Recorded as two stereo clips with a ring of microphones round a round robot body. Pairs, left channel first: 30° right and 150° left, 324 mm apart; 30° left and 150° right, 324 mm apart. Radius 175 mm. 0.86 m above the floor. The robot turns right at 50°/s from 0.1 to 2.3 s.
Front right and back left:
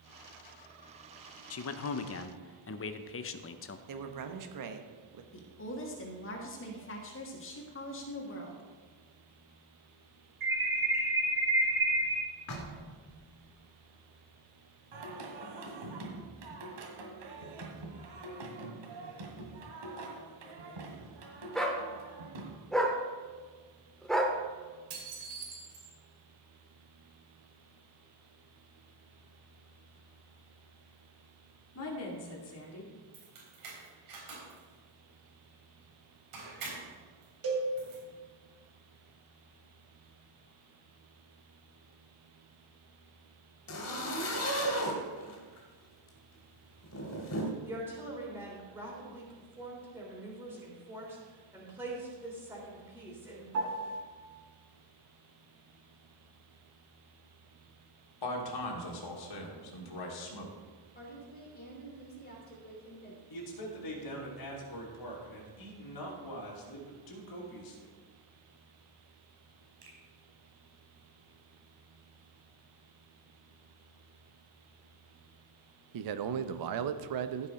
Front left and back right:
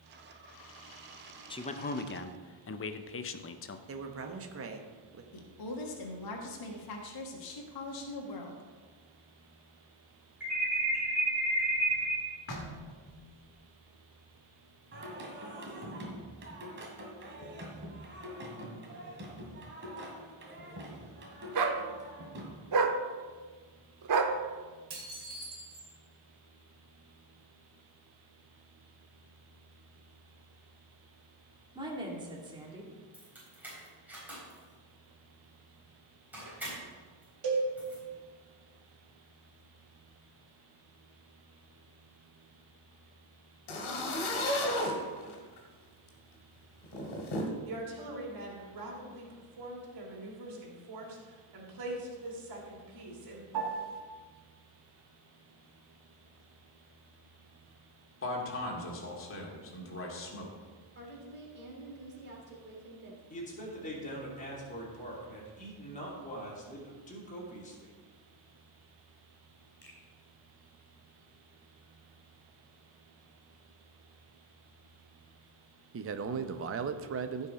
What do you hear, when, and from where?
1.5 s a man speaking: 40° right, 0.7 m; by 3.8 s straight ahead, 0.7 m
3.9 s a man speaking: 165° left, 1.2 m
5.3 s a woman speaking: 20° left, 1.4 m
10.4 s an alarm: 125° left, 5 m
12.5 s knocking: 5° left, 2 m
14.9 s singing: 155° left, 2.0 m
21.6 s a dog barking: 120° right, 0.8 m
24.9 s dishes clattering: 160° left, 3 m
31.8 s a woman speaking: 75° right, 2.5 m
33.1 s keys jangling: 125° left, 4 m
37.4 s a cowbell: 160° right, 2.5 m
43.7 s a zipper: 15° left, 2 m
47.7 s a woman speaking: 125° right, 3 m
53.5 s a piano: 165° right, 1.5 m
58.2 s a man speaking: 20° right, 2 m
61.0 s a woman speaking: 90° right, 3 m
63.3 s a man speaking: 35° right, 3 m
69.8 s a finger snap: 95° left, 5 m
75.9 s a man speaking: 160° left, 0.7 m